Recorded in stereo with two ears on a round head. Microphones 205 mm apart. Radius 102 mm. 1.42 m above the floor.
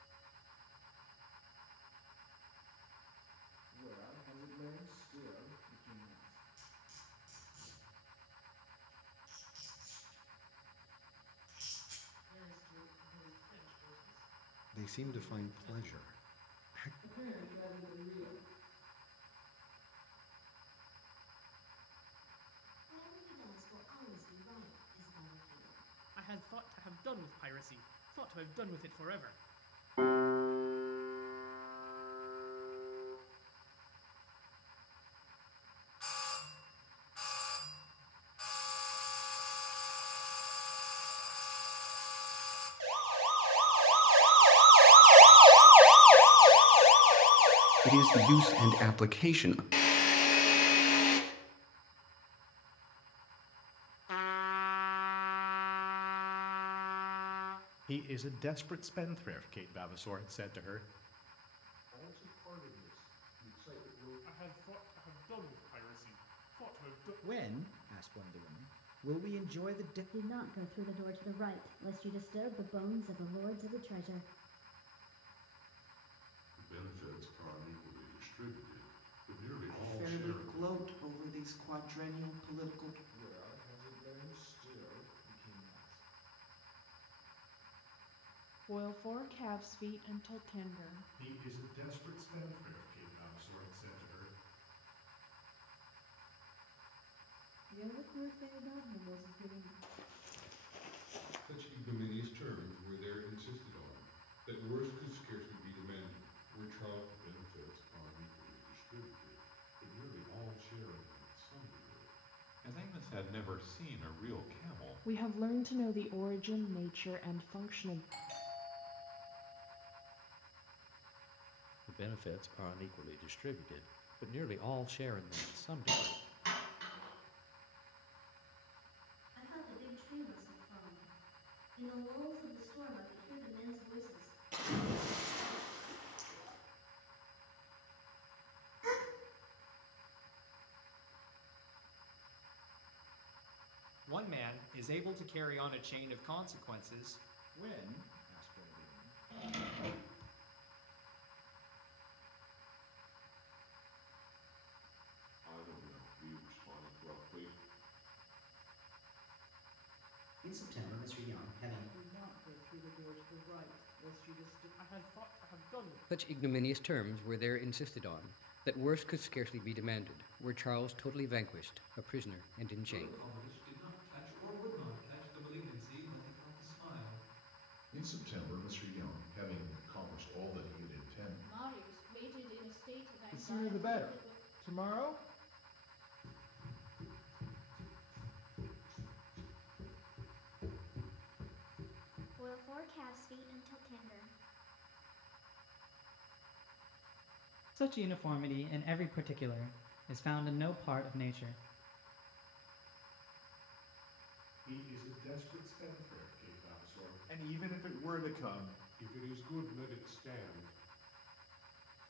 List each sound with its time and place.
3.7 s a man speaking: 40° right (ahead or behind), 2 m
6.6 s cutlery clinking: 50° right (ahead or behind), 9.5 m
12.3 s a woman speaking: 65° right (ahead or behind), 6 m
14.7 s a man speaking: 50° left (ahead or behind), 0.9 m
17.0 s a woman speaking: 75° right (ahead or behind), 6.5 m
22.9 s a woman speaking: 75° right (ahead or behind), 4.5 m
26.2 s a man speaking: 45° right (ahead or behind), 0.6 m
30.0 s a piano: 25° right (ahead or behind), 3 m
36.0 s a doorbell: 5° left (ahead or behind), 4.5 m
42.8 s a siren: 75° right (ahead or behind), 2 m; by 48.9 s 55° left (ahead or behind), 2 m
47.9 s a man speaking: centre (ahead or behind), 0.8 m
49.7 s a drill: 35° left (ahead or behind), 2 m
54.1 s a trumpet: 60° left (ahead or behind), 0.9 m
57.9 s a man speaking: centre (ahead or behind), 0.9 m
61.9 s a man speaking: 10° right (ahead or behind), 4.5 m
64.2 s a man speaking: 40° left (ahead or behind), 1.7 m
67.2 s a man speaking: 45° right (ahead or behind), 0.7 m
70.1 s a woman speaking: 50° right (ahead or behind), 0.6 m
76.6 s a man speaking: 70° right (ahead or behind), 3.5 m
79.7 s a woman speaking: 70° right (ahead or behind), 2.5 m
83.1 s a man speaking: 30° right (ahead or behind), 6 m
88.7 s a woman speaking: 25° left (ahead or behind), 1.3 m
91.2 s a man speaking: 75° right (ahead or behind), 8.5 m
97.7 s a woman speaking: 40° right (ahead or behind), 2 m
99.8 s running footsteps: 40° left (ahead or behind), 2 m; by 101.4 s 30° left (ahead or behind), 1.7 m
101.5 s a man speaking: 50° right (ahead or behind), 5.5 m
107.1 s a man speaking: 35° right (ahead or behind), 4.5 m
112.6 s a man speaking: 5° left (ahead or behind), 2.5 m
115.0 s a woman speaking: 10° left (ahead or behind), 0.6 m
118.1 s a doorbell: 40° right (ahead or behind), 9 m
121.9 s a man speaking: 30° left (ahead or behind), 0.7 m
125.3 s a hiss: 60° right (ahead or behind), 4.5 m
129.3 s a woman speaking: 70° right (ahead or behind), 7.5 m
134.5 s a splash: 35° right (ahead or behind), 6 m
138.8 s a gasp: 85° right, 3 m
144.1 s a man speaking: 85° right, 1.0 m
147.6 s a man speaking: 55° right (ahead or behind), 1.8 m
149.3 s a drawer: 25° right (ahead or behind), 1.5 m
155.4 s a man speaking: 20° right (ahead or behind), 2 m
160.4 s a man speaking: 50° right (ahead or behind), 4 m
161.9 s a woman speaking: 40° right (ahead or behind), 2.5 m
164.8 s a man speaking: 10° left (ahead or behind), 1.3 m
166.1 s a man speaking: 40° left (ahead or behind), 0.6 m
172.9 s a man speaking: 85° right, 8.5 m
177.9 s a man speaking: 40° right (ahead or behind), 6 m
181.4 s a woman speaking: 25° right (ahead or behind), 2.5 m
183.3 s a woman speaking: 25° left (ahead or behind), 1.0 m
186.2 s running footsteps: 50° right (ahead or behind), 4 m; by 192.3 s 10° right (ahead or behind), 4.5 m
192.4 s a woman speaking: centre (ahead or behind), 2.5 m
197.8 s a man speaking: 40° left (ahead or behind), 0.6 m
204.7 s a man speaking: 45° right (ahead or behind), 8.5 m
207.3 s a man speaking: 20° left (ahead or behind), 2 m
209.0 s a man speaking: centre (ahead or behind), 4.5 m